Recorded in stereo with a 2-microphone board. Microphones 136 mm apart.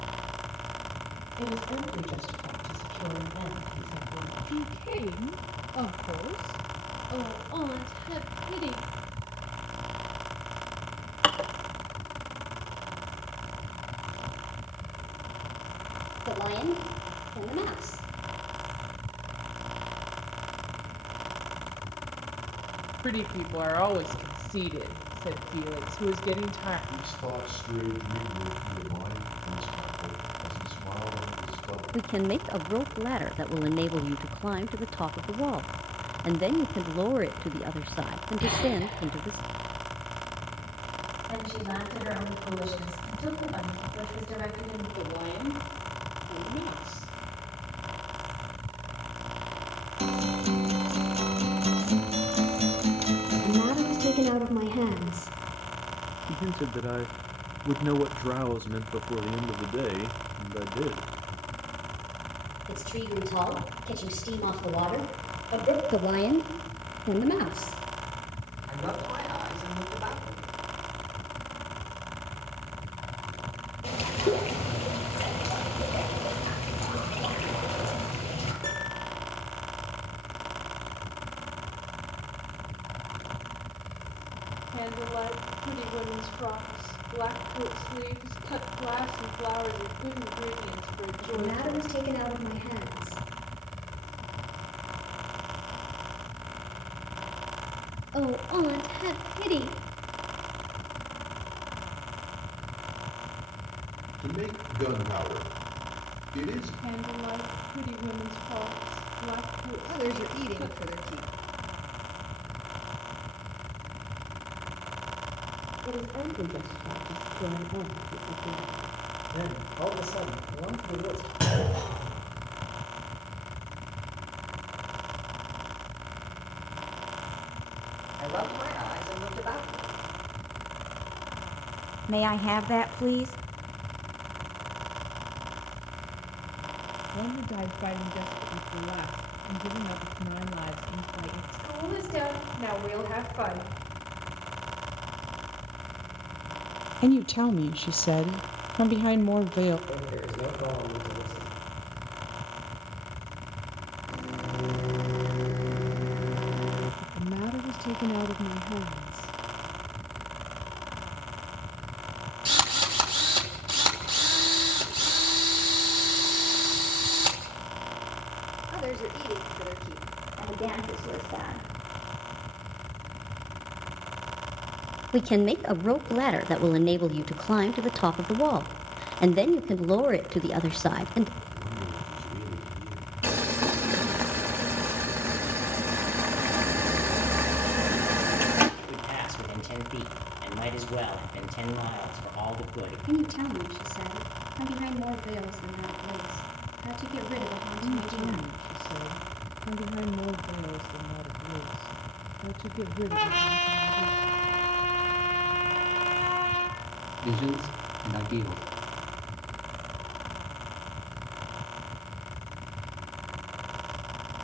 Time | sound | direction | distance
1.4 | a woman speaking | 50° left (ahead or behind) | 7 m
4.5 | a woman speaking | 75° left (ahead or behind) | 1.1 m
7.1 | a woman speaking | 35° left (ahead or behind) | 3 m
11.2 | dishes clattering | 10° left (ahead or behind) | 1.1 m
16.2 | a woman speaking | 50° left (ahead or behind) | 4 m
23.0 | a woman speaking | 25° left (ahead or behind) | 1.5 m
26.9 | a man speaking | 35° left (ahead or behind) | 6 m
31.9 | a woman speaking | 10° right (ahead or behind) | 0.5 m
38.4 | a gunshot | 80° left | 8 m
41.3 | a woman speaking | 15° right (ahead or behind) | 9 m
44.9 | a woman speaking | 70° left (ahead or behind) | 3.5 m
50.0 | a guitar | 45° right (ahead or behind) | 0.6 m
53.3 | a woman speaking | 45° right (ahead or behind) | 2 m
56.3 | a man speaking | 15° right (ahead or behind) | 0.7 m
62.7 | a woman speaking | 65° left (ahead or behind) | 5.5 m
65.9 | a woman speaking | 70° left (ahead or behind) | 1.2 m
68.7 | a man speaking | 20° right (ahead or behind) | 7.5 m
73.8 | a bird | 45° left (ahead or behind) | 5 m
78.6 | a piano | 20° left (ahead or behind) | 6.5 m
84.7 | a woman speaking | 30° left (ahead or behind) | 3.5 m
91.2 | a woman speaking | 80° left | 5.5 m
98.1 | a woman speaking | 65° right (ahead or behind) | 1.8 m
104.2 | a man speaking | 50° right (ahead or behind) | 3 m
106.8 | a woman speaking | 45° right (ahead or behind) | 2.5 m
109.9 | a woman speaking | 60° right (ahead or behind) | 1.8 m
115.8 | a woman speaking | 20° right (ahead or behind) | 3.5 m
119.3 | a man speaking | 45° left (ahead or behind) | 5 m
121.4 | a clunk | 10° left (ahead or behind) | 6.5 m
128.2 | a man speaking | 10° right (ahead or behind) | 9 m
132.1 | a woman speaking | 20° left (ahead or behind) | 0.9 m
137.1 | a woman speaking | 65° left (ahead or behind) | 1.3 m
141.5 | a woman speaking | 15° left (ahead or behind) | 6.5 m
147.0 | a woman speaking | 40° left (ahead or behind) | 0.8 m
149.9 | a man speaking | 80° left | 5 m
154.1 | a microwave | 25° left (ahead or behind) | 0.8 m
157.0 | a woman speaking | 65° left (ahead or behind) | 1.0 m
162.4 | a drill | 35° right (ahead or behind) | 3 m
168.7 | a woman speaking | 5° right (ahead or behind) | 3 m
170.4 | a woman speaking | 5° right (ahead or behind) | 4 m
175.1 | a woman speaking | 5° left (ahead or behind) | 1.1 m
181.4 | a man speaking | 40° right (ahead or behind) | 4 m
183.2 | boiling | 15° right (ahead or behind) | 1.3 m
188.8 | a man speaking | 65° left (ahead or behind) | 4 m
193.1 | a woman speaking | 65° right (ahead or behind) | 2.5 m
197.8 | a woman speaking | 80° left | 1.6 m
203.1 | a trumpet | 55° left (ahead or behind) | 2 m
207.2 | a man speaking | 30° right (ahead or behind) | 2.5 m